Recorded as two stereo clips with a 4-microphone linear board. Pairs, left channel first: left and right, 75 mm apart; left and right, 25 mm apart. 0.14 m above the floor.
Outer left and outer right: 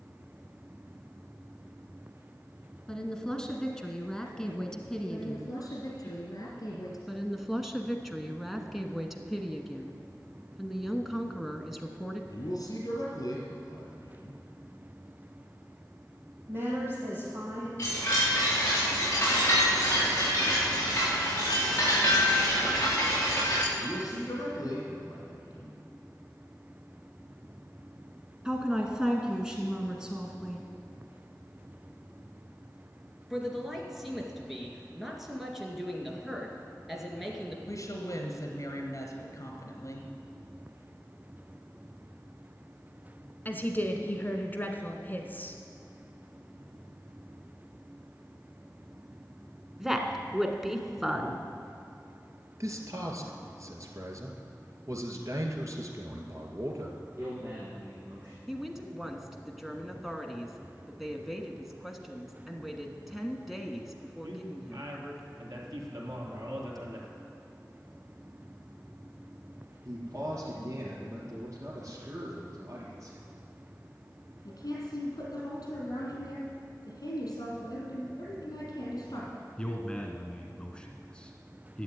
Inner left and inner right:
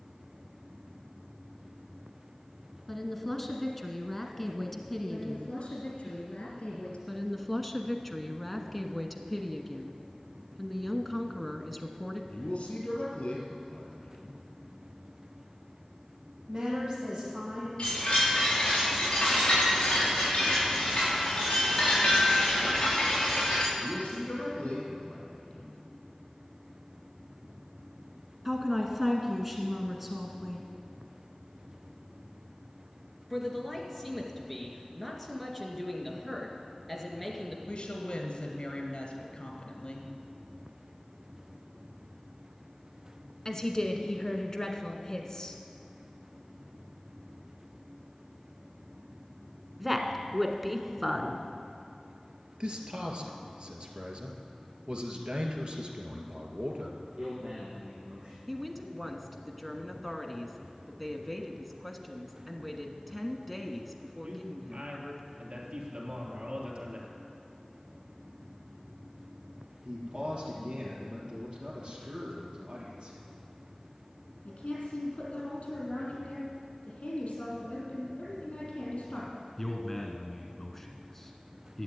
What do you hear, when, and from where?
2.9 s a woman speaking: 10° left (ahead or behind), 1.3 m
5.1 s a woman speaking: 55° left (ahead or behind), 2.5 m
7.1 s a woman speaking: 5° right (ahead or behind), 1.1 m
12.3 s a man speaking: 55° left (ahead or behind), 3.5 m
16.5 s a woman speaking: 30° right (ahead or behind), 5.5 m
17.8 s a chime: 30° left (ahead or behind), 5 m
23.8 s a man speaking: 60° left (ahead or behind), 6 m
28.4 s a woman speaking: 10° right (ahead or behind), 1.2 m
33.3 s a man speaking: 5° right (ahead or behind), 2 m
37.7 s a woman speaking: 45° left (ahead or behind), 1.8 m
43.5 s a woman speaking: 25° left (ahead or behind), 1.2 m
49.8 s a woman speaking: 5° right (ahead or behind), 1.1 m
52.6 s a man speaking: 50° right (ahead or behind), 2 m
57.1 s a man speaking: 35° right (ahead or behind), 3.5 m
58.5 s a woman speaking: 5° right (ahead or behind), 1.2 m
64.2 s a man speaking: 60° right (ahead or behind), 2.5 m
69.8 s a man speaking: 45° right (ahead or behind), 4 m
74.5 s a woman speaking: 60° left (ahead or behind), 4 m
79.6 s a man speaking: 15° left (ahead or behind), 1.5 m